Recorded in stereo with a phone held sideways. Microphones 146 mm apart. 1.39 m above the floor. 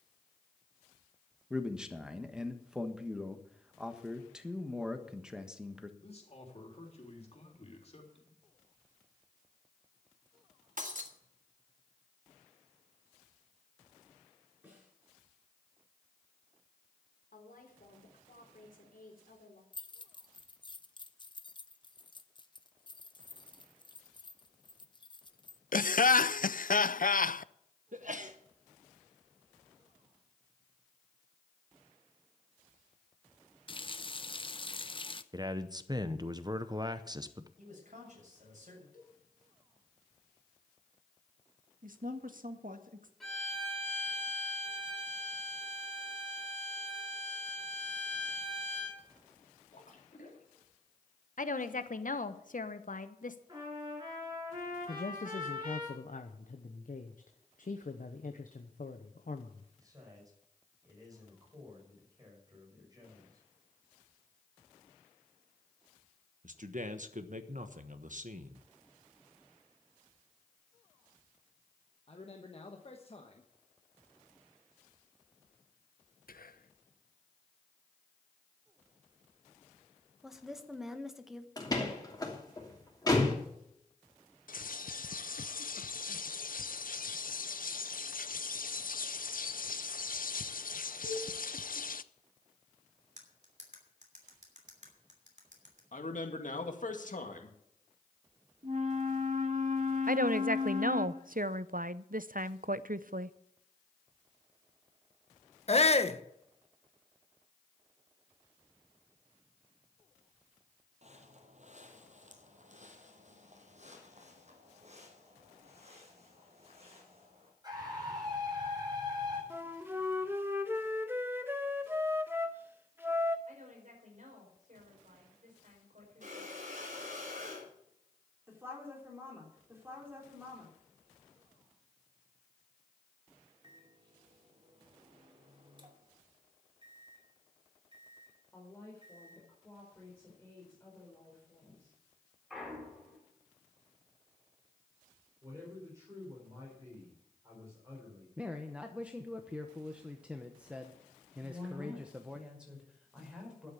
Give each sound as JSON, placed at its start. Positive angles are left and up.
{"t": 1.5, "sound": "a man speaking", "side_deg": -5, "distance_m": 1.4}
{"t": 6.0, "sound": "a man speaking", "side_deg": 45, "distance_m": 3.5}
{"t": 10.8, "sound": "breaking glass", "side_deg": -60, "distance_m": 1.7}
{"t": 14.6, "sound": "a snare drum", "side_deg": -10, "distance_m": 8.0}
{"t": 17.3, "sound": "a woman speaking", "side_deg": 80, "distance_m": 4.5}
{"t": 19.7, "sound": "keys jangling", "side_deg": 30, "distance_m": 0.7}
{"t": 25.7, "sound": "laughter", "side_deg": 70, "distance_m": 0.5}
{"t": 27.9, "sound": "a sneeze", "side_deg": -60, "distance_m": 1.5}
{"t": 33.7, "sound": "a running tap", "side_deg": 35, "distance_m": 0.6}
{"t": 35.3, "sound": "a man speaking", "side_deg": -30, "distance_m": 0.6}
{"t": 37.6, "sound": "a man speaking", "side_deg": -60, "distance_m": 7.0}
{"t": 38.9, "sound": "a cowbell", "side_deg": 75, "distance_m": 6.0}
{"t": 41.8, "sound": "a woman speaking", "side_deg": -70, "distance_m": 1.5}
{"t": 43.2, "sound": "a violin", "side_deg": 0, "distance_m": 4.5}
{"t": 49.7, "sound": "a splash", "side_deg": 65, "distance_m": 3.5}
{"t": 51.4, "sound": "a woman speaking", "side_deg": 65, "distance_m": 1.0}
{"t": 53.5, "sound": "a trumpet", "side_deg": -30, "distance_m": 7.0}
{"t": 54.9, "sound": "a man speaking", "side_deg": 65, "distance_m": 0.9}
{"t": 59.8, "sound": "a man speaking", "side_deg": -25, "distance_m": 5.5}
{"t": 66.4, "sound": "a man speaking", "side_deg": -60, "distance_m": 1.2}
{"t": 72.1, "sound": "a man speaking", "side_deg": 45, "distance_m": 1.2}
{"t": 76.3, "sound": "whispering", "side_deg": 85, "distance_m": 0.8}
{"t": 80.2, "sound": "a woman speaking", "side_deg": -5, "distance_m": 1.4}
{"t": 81.6, "sound": "a door slam", "side_deg": 25, "distance_m": 3.0}
{"t": 84.5, "sound": "a bird", "side_deg": 75, "distance_m": 0.5}
{"t": 91.0, "sound": "a cowbell", "side_deg": -60, "distance_m": 6.5}
{"t": 93.2, "sound": "cutlery clinking", "side_deg": -55, "distance_m": 3.0}
{"t": 95.9, "sound": "a man speaking", "side_deg": 60, "distance_m": 2.0}
{"t": 98.6, "sound": "a flute", "side_deg": -60, "distance_m": 1.8}
{"t": 100.1, "sound": "a woman speaking", "side_deg": -75, "distance_m": 0.5}
{"t": 105.7, "sound": "a shout", "side_deg": 45, "distance_m": 1.0}
{"t": 111.0, "sound": "footsteps", "side_deg": -50, "distance_m": 2.0}
{"t": 117.6, "sound": "a scream", "side_deg": -30, "distance_m": 8.0}
{"t": 119.5, "sound": "a flute", "side_deg": -15, "distance_m": 0.9}
{"t": 123.5, "sound": "a woman speaking", "side_deg": -55, "distance_m": 5.5}
{"t": 126.2, "sound": "breathing", "side_deg": -60, "distance_m": 5.5}
{"t": 128.5, "sound": "a woman speaking", "side_deg": -15, "distance_m": 3.5}
{"t": 133.6, "sound": "a microwave", "side_deg": -35, "distance_m": 2.5}
{"t": 138.5, "sound": "a woman speaking", "side_deg": 15, "distance_m": 4.5}
{"t": 142.5, "sound": "a clunk", "side_deg": -5, "distance_m": 7.0}
{"t": 145.4, "sound": "a man speaking", "side_deg": -20, "distance_m": 4.5}
{"t": 148.4, "sound": "a man speaking", "side_deg": -10, "distance_m": 1.1}
{"t": 151.4, "sound": "a woman speaking", "side_deg": -5, "distance_m": 5.5}